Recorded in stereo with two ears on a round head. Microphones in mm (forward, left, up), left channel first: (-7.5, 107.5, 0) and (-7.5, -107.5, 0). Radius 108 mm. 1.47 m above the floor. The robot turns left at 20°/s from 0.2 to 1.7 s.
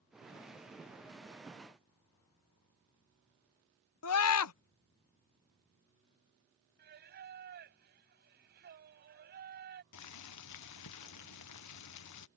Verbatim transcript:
Ah!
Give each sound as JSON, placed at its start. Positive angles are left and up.
{"t": 4.0, "sound": "a scream", "side_deg": 70}
{"t": 6.8, "sound": "singing", "side_deg": -45}
{"t": 9.9, "sound": "boiling", "side_deg": 80}